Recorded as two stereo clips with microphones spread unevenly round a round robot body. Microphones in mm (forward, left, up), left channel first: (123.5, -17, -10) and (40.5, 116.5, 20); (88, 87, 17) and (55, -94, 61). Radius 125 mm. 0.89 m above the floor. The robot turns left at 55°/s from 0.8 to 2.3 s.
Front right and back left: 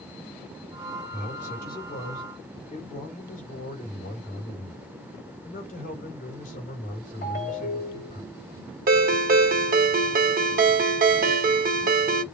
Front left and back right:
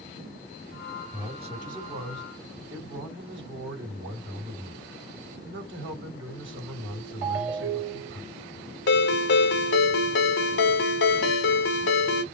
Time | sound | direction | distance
1.1 | a man speaking | 25° right | 3 m
7.2 | a ringtone | 100° right | 2.5 m
8.9 | a ringtone | 100° left | 1.2 m